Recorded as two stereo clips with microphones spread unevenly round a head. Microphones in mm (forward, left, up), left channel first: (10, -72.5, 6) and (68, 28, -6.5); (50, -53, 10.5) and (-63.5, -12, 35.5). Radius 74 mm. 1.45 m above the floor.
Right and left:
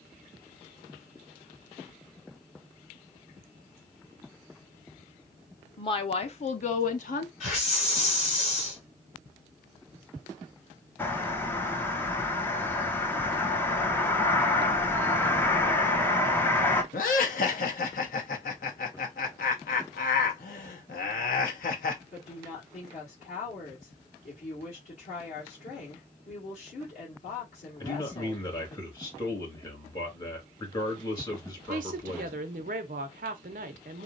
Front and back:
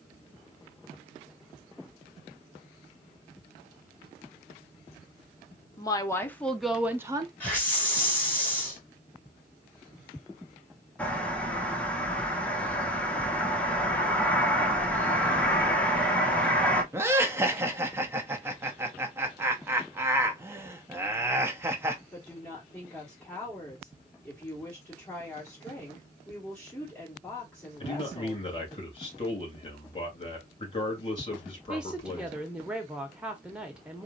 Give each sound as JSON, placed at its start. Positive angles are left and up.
{"t": 5.8, "sound": "a woman speaking", "azimuth_deg": -75, "distance_m": 0.9}
{"t": 7.4, "sound": "a hiss", "azimuth_deg": -100, "distance_m": 2.0}
{"t": 11.0, "sound": "a bird", "azimuth_deg": -110, "distance_m": 0.5}
{"t": 16.9, "sound": "laughter", "azimuth_deg": -130, "distance_m": 0.7}
{"t": 22.1, "sound": "a woman speaking", "azimuth_deg": -100, "distance_m": 1.5}
{"t": 27.8, "sound": "a man speaking", "azimuth_deg": -70, "distance_m": 2.5}
{"t": 31.7, "sound": "a woman speaking", "azimuth_deg": 80, "distance_m": 0.6}